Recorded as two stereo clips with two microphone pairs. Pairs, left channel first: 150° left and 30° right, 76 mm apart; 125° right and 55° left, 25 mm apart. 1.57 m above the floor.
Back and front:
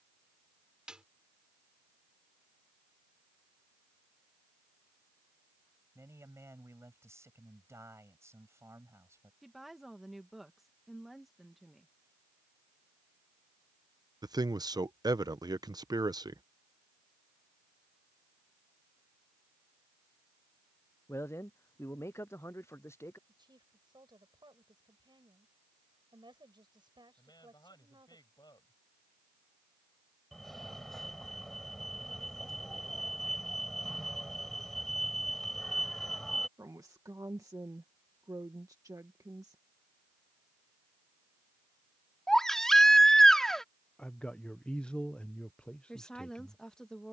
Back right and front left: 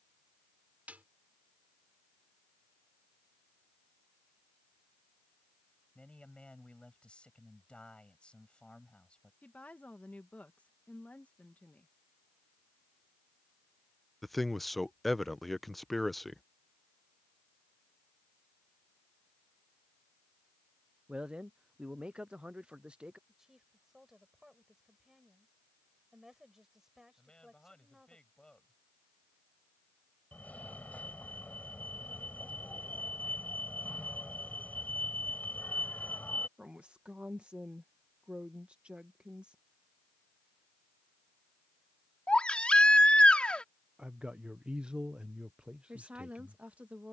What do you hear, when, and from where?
0.9 s a snare drum: 50° left
6.0 s a man speaking: 85° right
9.4 s a woman speaking: 120° right
14.2 s a man speaking: 45° right
21.1 s a man speaking: 100° left
23.3 s a woman speaking: 25° right
27.2 s a woman speaking: 175° left
30.3 s a fire alarm: 125° right
36.6 s a woman speaking: 10° left
42.3 s a baby crying: 130° right
44.0 s a man speaking: 80° left
45.9 s a woman speaking: 70° left